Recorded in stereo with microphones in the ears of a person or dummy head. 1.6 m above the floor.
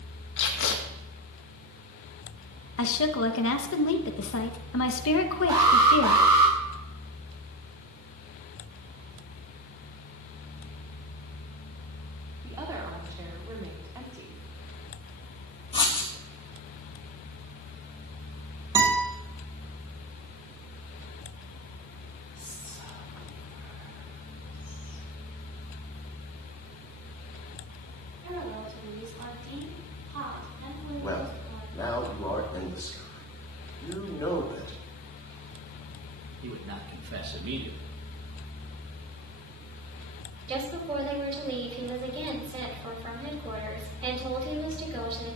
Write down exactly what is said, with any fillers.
I shook like an aspen leaf at the sight, and my spirit quaked with fear. The other armchair remained empty. Parallel to these are deep, hot, and well. Now you are in the sky. You know that. He would not confess immediately. Just before they were to leave, he was again sent for from headquarters and told he was to go to the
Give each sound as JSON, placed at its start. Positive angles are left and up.
{"t": 0.4, "sound": "tape being pulled", "side_deg": 70, "distance_m": 1.2}
{"t": 2.8, "sound": "a woman speaking", "side_deg": 75, "distance_m": 0.9}
{"t": 5.5, "sound": "an alarm", "side_deg": -20, "distance_m": 2.0}
{"t": 12.4, "sound": "a woman speaking", "side_deg": -15, "distance_m": 2.0}
{"t": 15.7, "sound": "writing", "side_deg": 30, "distance_m": 1.6}
{"t": 18.8, "sound": "a guitar", "side_deg": -20, "distance_m": 2.0}
{"t": 22.4, "sound": "whispering", "side_deg": -20, "distance_m": 5.0}
{"t": 28.2, "sound": "a woman speaking", "side_deg": -85, "distance_m": 5.0}
{"t": 31.0, "sound": "a man speaking", "side_deg": 20, "distance_m": 1.9}
{"t": 36.4, "sound": "a man speaking", "side_deg": -55, "distance_m": 1.3}
{"t": 40.5, "sound": "a woman speaking", "side_deg": -30, "distance_m": 3.5}